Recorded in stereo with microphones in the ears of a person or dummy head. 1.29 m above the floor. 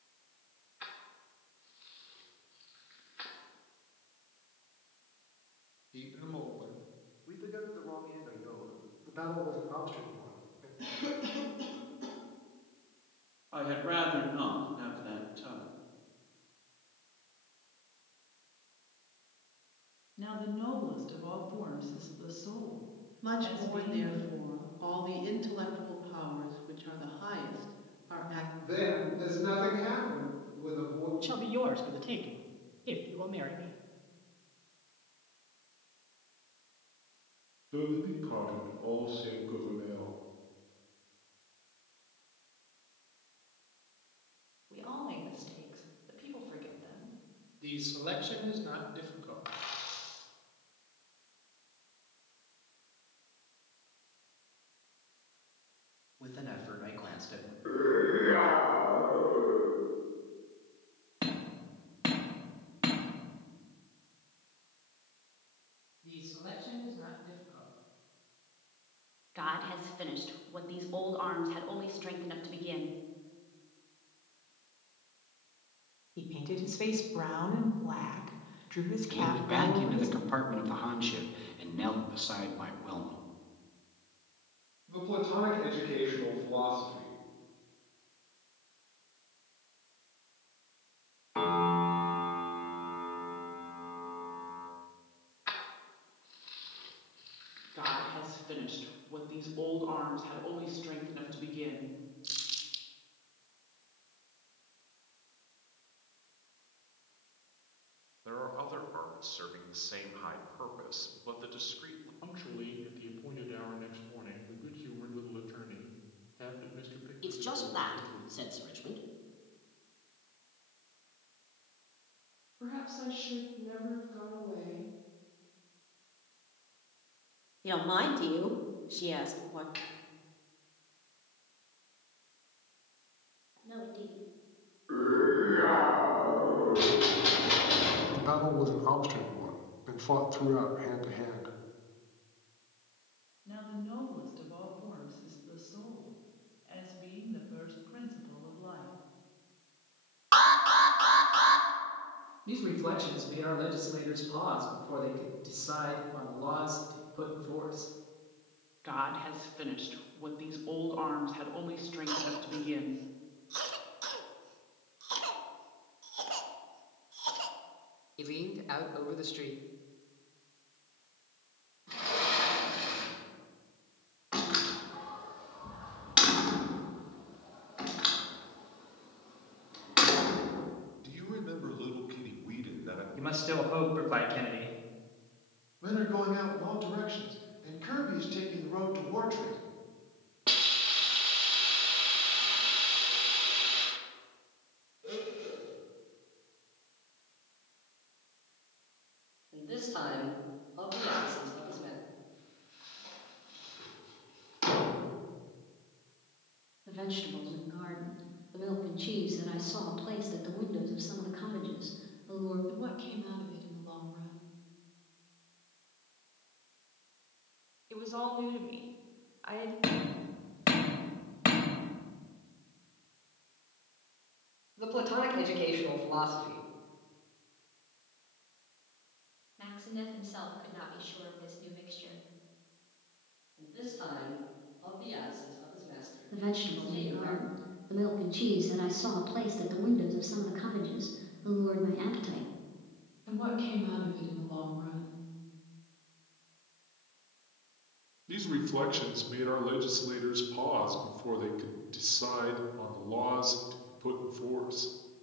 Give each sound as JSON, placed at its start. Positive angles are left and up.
{"t": 0.8, "sound": "keys jangling", "side_deg": -10, "distance_m": 1.0}
{"t": 5.9, "sound": "a man speaking", "side_deg": 65, "distance_m": 1.0}
{"t": 7.3, "sound": "a man speaking", "side_deg": 15, "distance_m": 1.4}
{"t": 9.0, "sound": "a man speaking", "side_deg": -10, "distance_m": 2.0}
{"t": 10.8, "sound": "a cough", "side_deg": -60, "distance_m": 1.6}
{"t": 13.5, "sound": "a woman speaking", "side_deg": -15, "distance_m": 1.5}
{"t": 20.2, "sound": "a woman speaking", "side_deg": 50, "distance_m": 1.8}
{"t": 23.2, "sound": "a woman speaking", "side_deg": -55, "distance_m": 0.8}
{"t": 28.6, "sound": "a woman speaking", "side_deg": -30, "distance_m": 2.5}
{"t": 31.2, "sound": "a woman speaking", "side_deg": -40, "distance_m": 0.6}
{"t": 37.7, "sound": "a man speaking", "side_deg": -70, "distance_m": 0.9}
{"t": 44.7, "sound": "a woman speaking", "side_deg": -40, "distance_m": 1.6}
{"t": 47.6, "sound": "a man speaking", "side_deg": -50, "distance_m": 0.8}
{"t": 49.5, "sound": "a dropped coin", "side_deg": 40, "distance_m": 1.0}
{"t": 56.2, "sound": "a man speaking", "side_deg": 10, "distance_m": 1.3}
{"t": 57.6, "sound": "a scream", "side_deg": 45, "distance_m": 1.1}
{"t": 61.2, "sound": "hammering", "side_deg": -25, "distance_m": 0.8}
{"t": 66.0, "sound": "a man speaking", "side_deg": 55, "distance_m": 1.7}
{"t": 69.3, "sound": "a woman speaking", "side_deg": -10, "distance_m": 0.9}
{"t": 76.2, "sound": "a woman speaking", "side_deg": 40, "distance_m": 1.0}
{"t": 79.1, "sound": "a man speaking", "side_deg": 0, "distance_m": 0.9}
{"t": 84.9, "sound": "a man speaking", "side_deg": -60, "distance_m": 1.1}
{"t": 91.3, "sound": "a piano", "side_deg": 5, "distance_m": 1.0}
{"t": 95.5, "sound": "keys jangling", "side_deg": 10, "distance_m": 0.8}
{"t": 97.7, "sound": "a woman speaking", "side_deg": -25, "distance_m": 1.6}
{"t": 102.2, "sound": "crumpling", "side_deg": -80, "distance_m": 0.6}
{"t": 108.2, "sound": "a man speaking", "side_deg": -80, "distance_m": 0.6}
{"t": 112.2, "sound": "a man speaking", "side_deg": 20, "distance_m": 1.1}
{"t": 117.2, "sound": "a man speaking", "side_deg": 65, "distance_m": 1.1}
{"t": 122.6, "sound": "a woman speaking", "side_deg": -20, "distance_m": 1.5}
{"t": 127.6, "sound": "a woman speaking", "side_deg": 10, "distance_m": 0.7}
{"t": 129.8, "sound": "a snare drum", "side_deg": -5, "distance_m": 1.4}
{"t": 133.6, "sound": "a woman speaking", "side_deg": -55, "distance_m": 1.5}
{"t": 134.9, "sound": "a scream", "side_deg": -55, "distance_m": 2.5}
{"t": 136.8, "sound": "a rattle", "side_deg": 5, "distance_m": 2.5}
{"t": 138.1, "sound": "a man speaking", "side_deg": 80, "distance_m": 0.8}
{"t": 143.4, "sound": "a woman speaking", "side_deg": 35, "distance_m": 2.0}
{"t": 150.3, "sound": "an alarm", "side_deg": -50, "distance_m": 0.6}
{"t": 152.5, "sound": "a man speaking", "side_deg": -70, "distance_m": 1.2}
{"t": 158.8, "sound": "a woman speaking", "side_deg": -10, "distance_m": 0.9}
{"t": 162.1, "sound": "a cough", "side_deg": -75, "distance_m": 0.6}
{"t": 168.2, "sound": "a man speaking", "side_deg": 55, "distance_m": 0.6}
{"t": 171.9, "sound": "a sliding door", "side_deg": -65, "distance_m": 1.4}
{"t": 174.3, "sound": "a door slam", "side_deg": -5, "distance_m": 1.3}
{"t": 181.0, "sound": "a man speaking", "side_deg": -50, "distance_m": 0.6}
{"t": 183.2, "sound": "a man speaking", "side_deg": -15, "distance_m": 1.0}
{"t": 185.8, "sound": "a man speaking", "side_deg": 20, "distance_m": 1.7}
{"t": 190.5, "sound": "a hiss", "side_deg": -30, "distance_m": 0.5}
{"t": 195.0, "sound": "a blender", "side_deg": -55, "distance_m": 1.3}
{"t": 199.5, "sound": "a man speaking", "side_deg": -40, "distance_m": 1.3}
{"t": 200.9, "sound": "a zipper", "side_deg": -60, "distance_m": 1.7}
{"t": 206.9, "sound": "a woman speaking", "side_deg": -5, "distance_m": 2.0}
{"t": 212.7, "sound": "a woman speaking", "side_deg": -60, "distance_m": 1.1}
{"t": 217.9, "sound": "a woman speaking", "side_deg": -15, "distance_m": 0.7}
{"t": 219.8, "sound": "hammering", "side_deg": 45, "distance_m": 0.9}
{"t": 224.8, "sound": "a man speaking", "side_deg": -45, "distance_m": 1.4}
{"t": 229.6, "sound": "a woman speaking", "side_deg": 10, "distance_m": 2.0}
{"t": 233.6, "sound": "a man speaking", "side_deg": -45, "distance_m": 3.0}
{"t": 236.3, "sound": "a woman speaking", "side_deg": -55, "distance_m": 0.8}
{"t": 243.3, "sound": "a woman speaking", "side_deg": 30, "distance_m": 3.0}
{"t": 248.3, "sound": "a man speaking", "side_deg": -45, "distance_m": 0.6}